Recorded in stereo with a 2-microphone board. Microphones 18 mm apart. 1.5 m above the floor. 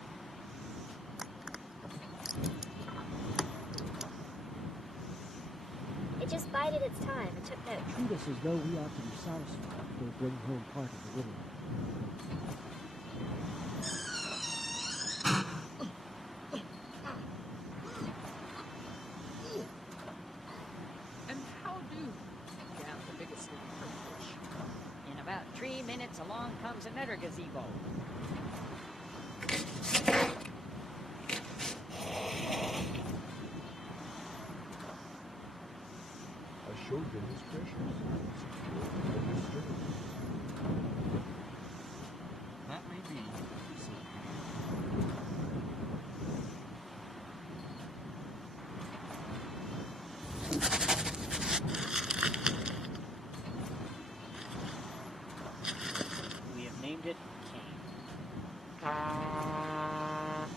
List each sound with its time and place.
1.2 s crushing: 30° right (ahead or behind)
6.2 s a woman speaking: 25° right (ahead or behind)
7.8 s a man speaking: 75° right (ahead or behind)
13.8 s a door slam: 5° left (ahead or behind)
15.8 s a shout: centre (ahead or behind)
21.3 s a woman speaking: 40° left (ahead or behind)
25.1 s a man speaking: 35° left (ahead or behind)
29.4 s chopping: 50° left (ahead or behind)
31.9 s a sliding door: 25° right (ahead or behind)
36.7 s a man speaking: 15° left (ahead or behind)
42.6 s a man speaking: 75° right (ahead or behind)
50.2 s writing: 60° right (ahead or behind)
51.7 s crumpling: 50° right (ahead or behind)
56.5 s a man speaking: 40° right (ahead or behind)
58.8 s a trumpet: 10° right (ahead or behind)